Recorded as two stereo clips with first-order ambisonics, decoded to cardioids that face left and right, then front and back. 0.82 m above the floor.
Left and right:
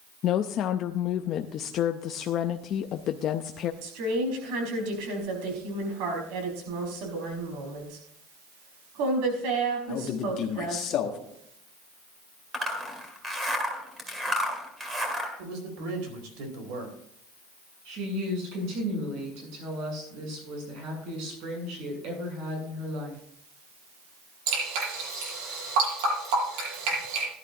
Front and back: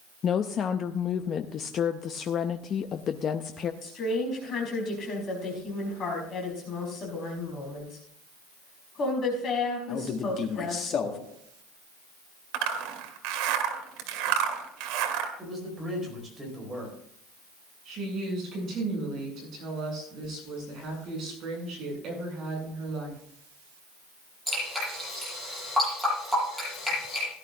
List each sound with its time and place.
0.2 s a woman speaking: 50° left, 0.6 m
3.8 s a woman speaking: 65° right, 5 m
9.9 s a man speaking: 50° left, 1.8 m
12.5 s a zipper: 170° right, 2 m
15.4 s a man speaking: 100° right, 4.5 m
17.9 s a woman speaking: 120° right, 8 m
24.5 s dripping: 90° right, 8.5 m